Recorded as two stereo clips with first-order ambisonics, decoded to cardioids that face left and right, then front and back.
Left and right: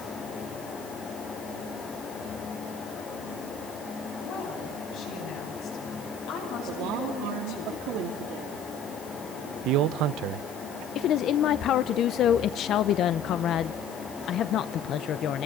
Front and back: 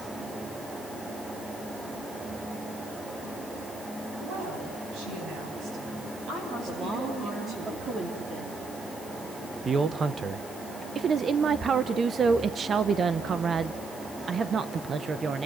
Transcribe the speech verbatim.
She announced, I must belong to a coincidence. The old hunter. If it is in my power to do so, it shall be done, comrade. I have not the pleasure of your name.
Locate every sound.
4.2 s a woman speaking: 145° left, 10 m; by 7.7 s 120° left, 11 m
6.7 s a woman speaking: 120° right, 3 m
9.7 s a man speaking: 115° right, 0.9 m
10.9 s a woman speaking: 125° left, 0.7 m